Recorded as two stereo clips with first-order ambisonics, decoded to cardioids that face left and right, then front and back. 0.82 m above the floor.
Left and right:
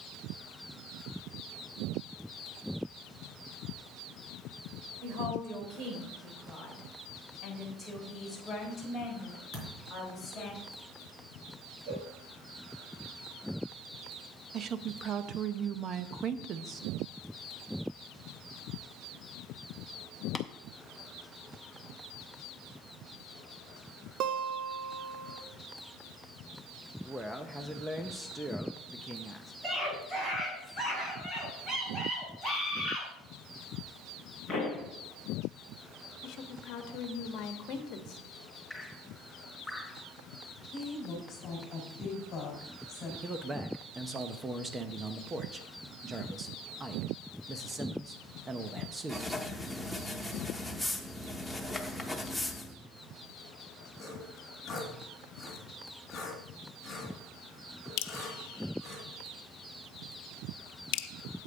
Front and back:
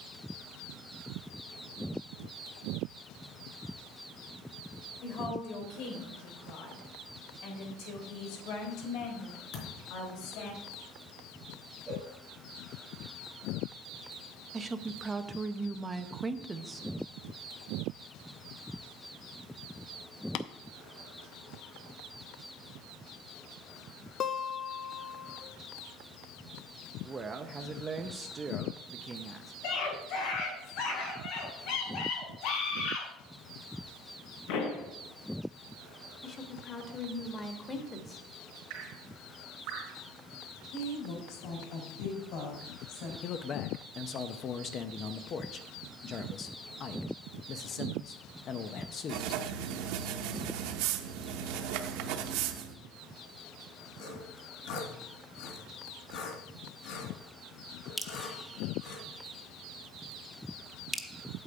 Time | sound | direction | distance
5.0 | a woman speaking | 45° right | 3.5 m
9.5 | a thud | 30° right | 3.5 m
11.9 | a cowbell | 100° right | 2.5 m
14.5 | a woman speaking | 115° right | 0.6 m
20.4 | tapping | 5° left | 0.6 m
24.2 | a guitar | 55° right | 0.6 m
27.0 | a man speaking | 170° right | 0.5 m
29.6 | a scream | 20° right | 6 m
34.5 | a pop | 10° right | 4.5 m
36.2 | a woman speaking | 70° left | 1.3 m
38.7 | dripping | 175° left | 2 m
40.7 | a woman speaking | 30° left | 4 m
43.2 | a man speaking | 25° right | 0.7 m
49.1 | writing | straight behind | 0.8 m
54.0 | sawing | 15° left | 3 m
58.0 | dripping | 95° left | 0.7 m